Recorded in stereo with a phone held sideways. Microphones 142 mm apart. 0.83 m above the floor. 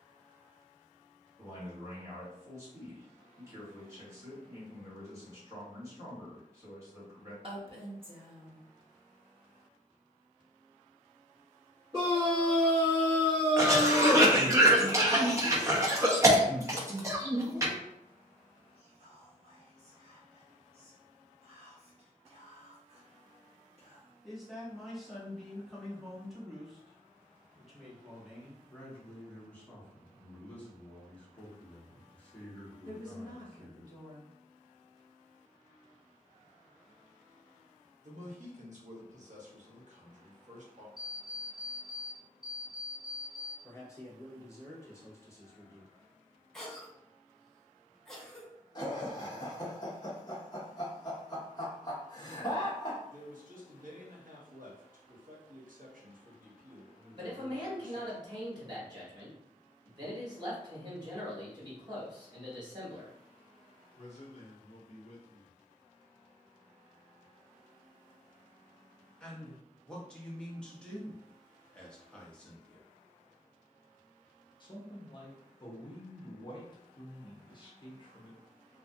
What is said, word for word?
The line is running out at full speed. He carefully checks it, making the resistance stronger and stronger, so as to prevent... Up and down. Is that my sunbeam coming home to roost? Which made Monet. Gradually they were softened and were listened while he spoke to them. The Savior who there was a knock at the door. The Mohicans were the possessors of the country first off. Perhaps he had really deserved his hostess's rebuke. But if a man cannot obtain to that judgment, then it is left to him generally to be close and a dissembler. Resilient will be with you. And what do you mean to do? Asked Hyacinthia. Something like a winged white flame escaped from it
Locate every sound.
1.4 s a man speaking: 20° right (ahead or behind), 1.7 m
7.4 s a woman speaking: 40° right (ahead or behind), 0.7 m
11.9 s a scream: 30° right (ahead or behind), 1.3 m
13.6 s a cough: 20° right (ahead or behind), 0.6 m
18.8 s whispering: 45° right (ahead or behind), 0.8 m
24.2 s a man speaking: centre (ahead or behind), 0.9 m
28.7 s a man speaking: 10° left (ahead or behind), 1.1 m
32.9 s a woman speaking: 55° left (ahead or behind), 1.2 m
38.0 s a man speaking: 55° right (ahead or behind), 0.8 m
41.0 s an alarm clock: 75° left (ahead or behind), 0.9 m
43.6 s a man speaking: 20° left (ahead or behind), 0.8 m
46.5 s a cough: 5° left (ahead or behind), 0.7 m
48.8 s laughter: 30° left (ahead or behind), 0.7 m
53.1 s a man speaking: 75° right (ahead or behind), 1.0 m
57.1 s a man speaking: 30° right (ahead or behind), 1.0 m
64.0 s a man speaking: 50° left (ahead or behind), 0.6 m
69.2 s a man speaking: 5° left (ahead or behind), 0.8 m
74.6 s a man speaking: 35° left (ahead or behind), 0.7 m